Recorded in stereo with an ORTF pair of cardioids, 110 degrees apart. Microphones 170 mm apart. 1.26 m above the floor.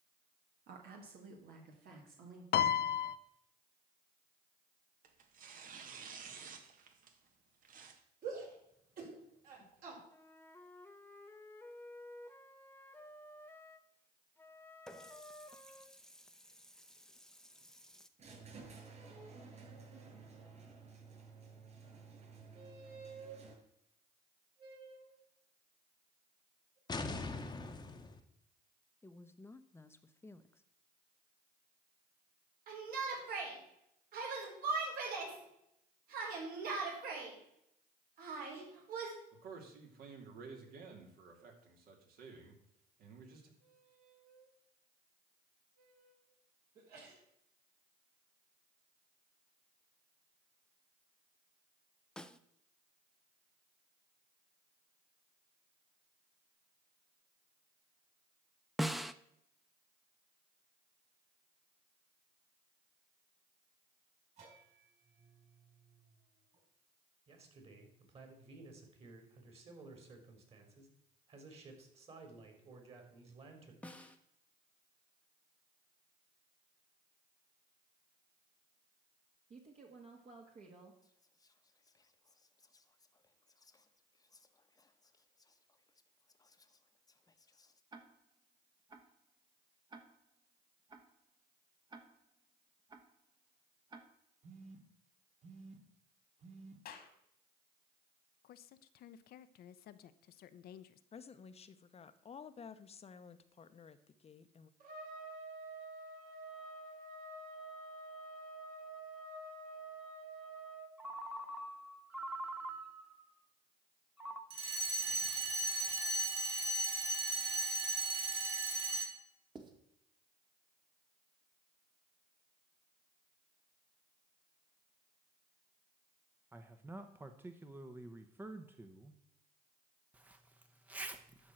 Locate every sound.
0.7 s a woman speaking: 65° right, 1.7 m
2.5 s a piano: 65° left, 0.6 m
5.0 s tearing paper: 55° right, 1.6 m
8.2 s a shout: 60° right, 5.5 m
10.1 s a flute: 10° left, 0.9 m
14.9 s a running tap: 5° left, 0.9 m
18.2 s a squeak: 40° right, 6.5 m
22.6 s a squeak: 35° right, 3.5 m
26.9 s an explosion: 25° left, 1.1 m
29.0 s a woman speaking: 15° left, 0.9 m
32.7 s a shout: 60° right, 4.5 m
39.3 s a man speaking: 65° right, 3 m
43.6 s a squeak: 50° right, 2 m
46.8 s a sneeze: 70° right, 6.5 m
52.2 s a snare drum: 5° left, 0.6 m
58.8 s a snare drum: straight ahead, 0.5 m
64.4 s a bell: 40° right, 5 m
67.3 s a man speaking: 35° right, 3.5 m
73.8 s a snare drum: 10° left, 1.0 m
79.5 s a woman speaking: 40° right, 1.9 m
81.0 s whispering: 20° left, 1.0 m
87.9 s ticking: 25° right, 1.3 m
94.4 s a phone buzzing: 45° right, 1.7 m
96.8 s a clap: 65° left, 1.6 m
98.4 s a woman speaking: 65° left, 0.8 m
101.1 s a woman speaking: 40° left, 0.9 m
104.8 s a trumpet: 55° right, 2.5 m
111.0 s a ringtone: 5° right, 1.5 m
114.5 s a fire alarm: 35° right, 3.5 m
119.5 s writing: 25° right, 2 m
126.5 s a man speaking: 10° right, 0.9 m
130.1 s a zipper: 10° right, 0.9 m